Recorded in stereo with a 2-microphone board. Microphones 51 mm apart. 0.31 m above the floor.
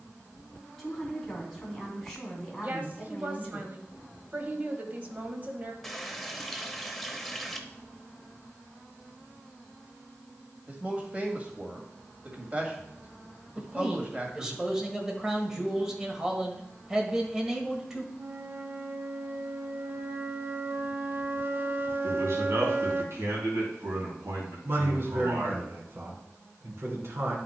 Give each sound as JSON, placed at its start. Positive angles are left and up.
{"t": 0.8, "sound": "a woman speaking", "side_deg": 5, "distance_m": 2.5}
{"t": 2.6, "sound": "a woman speaking", "side_deg": -30, "distance_m": 1.3}
{"t": 5.8, "sound": "a running tap", "side_deg": 5, "distance_m": 0.8}
{"t": 10.7, "sound": "a man speaking", "side_deg": -25, "distance_m": 1.6}
{"t": 13.6, "sound": "a man speaking", "side_deg": -10, "distance_m": 1.4}
{"t": 18.2, "sound": "a flute", "side_deg": -45, "distance_m": 0.7}
{"t": 22.0, "sound": "a man speaking", "side_deg": -55, "distance_m": 3.0}
{"t": 24.6, "sound": "a man speaking", "side_deg": -55, "distance_m": 3.0}